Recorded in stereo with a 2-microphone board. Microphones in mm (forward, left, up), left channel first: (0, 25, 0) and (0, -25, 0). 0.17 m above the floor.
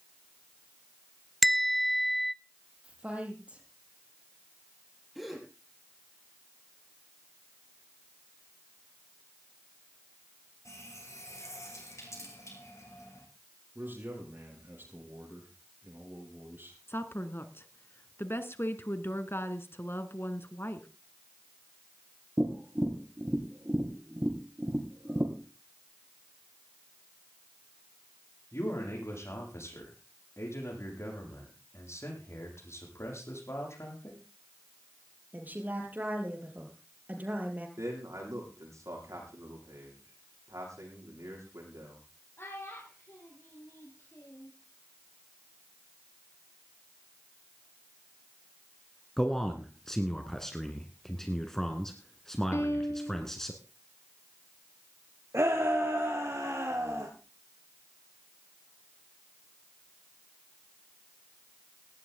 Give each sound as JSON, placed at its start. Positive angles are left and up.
{"t": 1.4, "sound": "a bell", "side_deg": 0, "distance_m": 0.6}
{"t": 2.8, "sound": "a woman speaking", "side_deg": -20, "distance_m": 6.5}
{"t": 5.2, "sound": "a gasp", "side_deg": 0, "distance_m": 6.0}
{"t": 10.7, "sound": "a running tap", "side_deg": 85, "distance_m": 7.0}
{"t": 13.8, "sound": "a man speaking", "side_deg": -45, "distance_m": 6.0}
{"t": 16.9, "sound": "a woman speaking", "side_deg": 50, "distance_m": 1.8}
{"t": 22.4, "sound": "tapping", "side_deg": -40, "distance_m": 4.0}
{"t": 28.5, "sound": "a man speaking", "side_deg": 65, "distance_m": 8.5}
{"t": 35.3, "sound": "a woman speaking", "side_deg": -40, "distance_m": 5.5}
{"t": 37.8, "sound": "a man speaking", "side_deg": -75, "distance_m": 9.0}
{"t": 42.4, "sound": "a child speaking", "side_deg": 50, "distance_m": 4.0}
{"t": 49.2, "sound": "a man speaking", "side_deg": 5, "distance_m": 1.6}
{"t": 52.5, "sound": "a piano", "side_deg": 65, "distance_m": 3.5}
{"t": 55.3, "sound": "a shout", "side_deg": -70, "distance_m": 4.0}